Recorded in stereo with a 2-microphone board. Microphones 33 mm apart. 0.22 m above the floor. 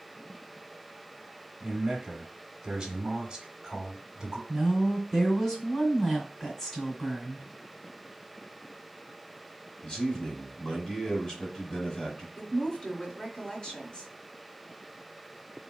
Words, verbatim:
In Mecca, there's a mosque called the... Gr- no, there was one lamp that still burned. This evening, my dear respected benefactor... It moved her with recollections.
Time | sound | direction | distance
1.6 | a man speaking | 20° right (ahead or behind) | 1.0 m
4.5 | a woman speaking | 15° left (ahead or behind) | 1.2 m
9.8 | a man speaking | 25° left (ahead or behind) | 1.1 m
12.4 | a woman speaking | 30° left (ahead or behind) | 1.2 m